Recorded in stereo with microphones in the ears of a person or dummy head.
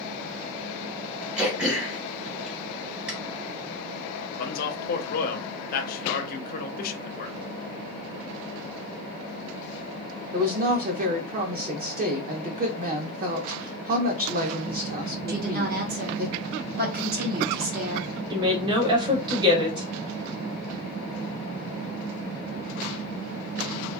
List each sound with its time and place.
1.4 s throat clearing: 10° right (ahead or behind), 2 m
4.4 s a man speaking: 45° left (ahead or behind), 0.7 m
10.3 s a woman speaking: 45° right (ahead or behind), 0.6 m
15.3 s a woman speaking: 50° right (ahead or behind), 0.8 m
18.3 s a woman speaking: 25° right (ahead or behind), 1.3 m